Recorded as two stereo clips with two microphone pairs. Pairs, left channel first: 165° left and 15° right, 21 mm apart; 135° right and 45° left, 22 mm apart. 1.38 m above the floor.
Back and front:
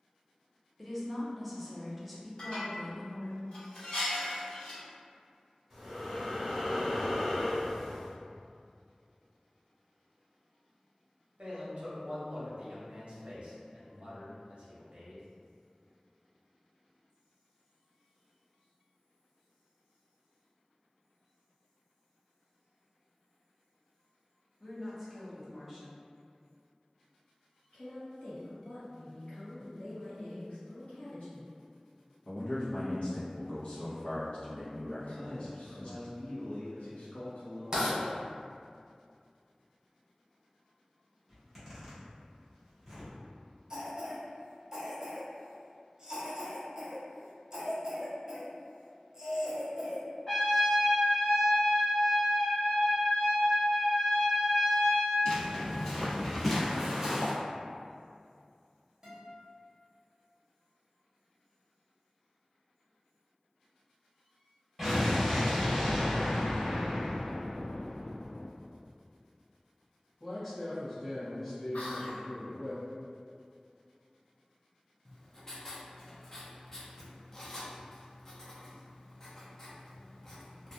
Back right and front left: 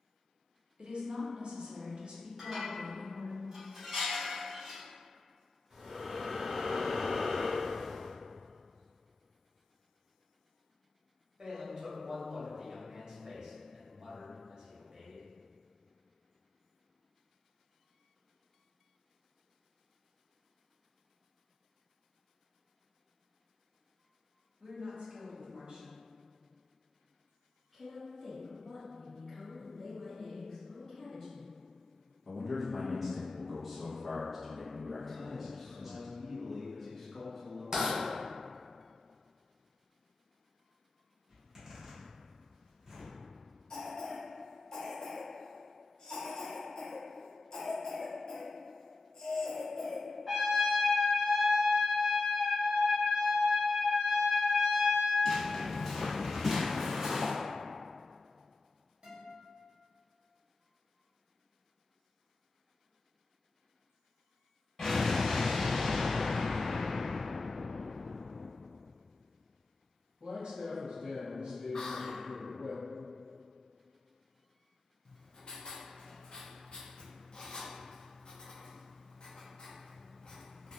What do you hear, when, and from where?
0.8 s a woman speaking: 70° left, 0.6 m
2.4 s dishes clattering: 120° left, 1.0 m
5.7 s breathing: 65° left, 1.4 m
11.4 s a man speaking: straight ahead, 0.9 m
24.6 s a woman speaking: 60° left, 0.9 m
27.7 s a woman speaking: 170° left, 1.2 m
32.2 s a man speaking: 135° left, 0.7 m
35.1 s a man speaking: 145° left, 0.6 m
37.7 s writing: 20° left, 1.5 m
41.3 s a zipper: 65° left, 1.1 m
43.7 s a cough: 80° right, 0.7 m
50.3 s a trumpet: 130° left, 0.9 m
55.2 s footsteps: 170° left, 1.8 m; by 57.3 s 15° left, 1.6 m
59.0 s a guitar: 45° left, 0.9 m
64.8 s an explosion: 95° right, 1.4 m
70.2 s a man speaking: 65° left, 1.0 m
71.7 s whispering: 170° left, 0.5 m
75.0 s writing: 135° right, 0.5 m